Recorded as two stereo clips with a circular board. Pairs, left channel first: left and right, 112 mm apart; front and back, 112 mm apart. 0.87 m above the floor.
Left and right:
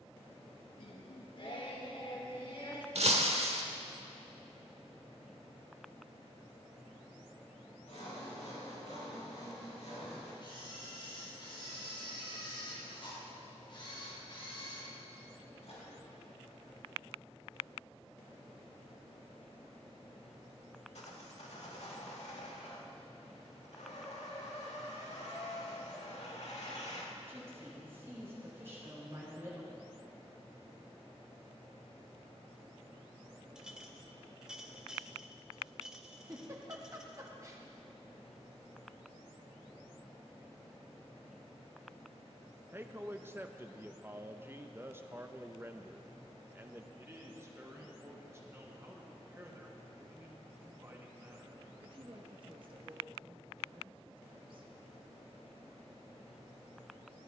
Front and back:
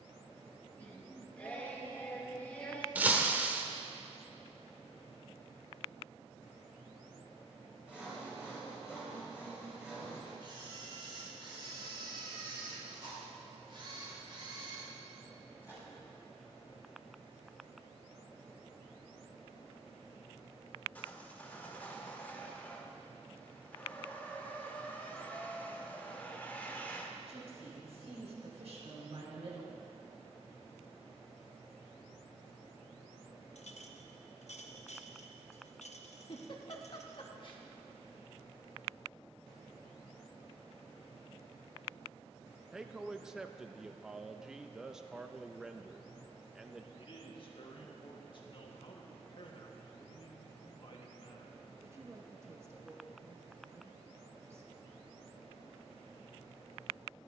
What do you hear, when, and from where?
0.8 s singing: 75° left, 1.5 m
3.0 s breaking glass: 105° right, 1.0 m
7.9 s sawing: 100° left, 5.5 m
10.4 s a camera shutter: 135° left, 3.5 m
15.6 s a microwave: 110° left, 4.5 m
20.9 s sawing: 75° left, 1.5 m
27.3 s a woman speaking: 155° right, 4.5 m
33.5 s a clink: 5° right, 0.8 m
36.3 s a giggle: 35° right, 1.3 m
42.7 s a man speaking: 105° right, 0.5 m
47.0 s a man speaking: 25° right, 1.4 m
51.8 s a woman speaking: 120° right, 1.3 m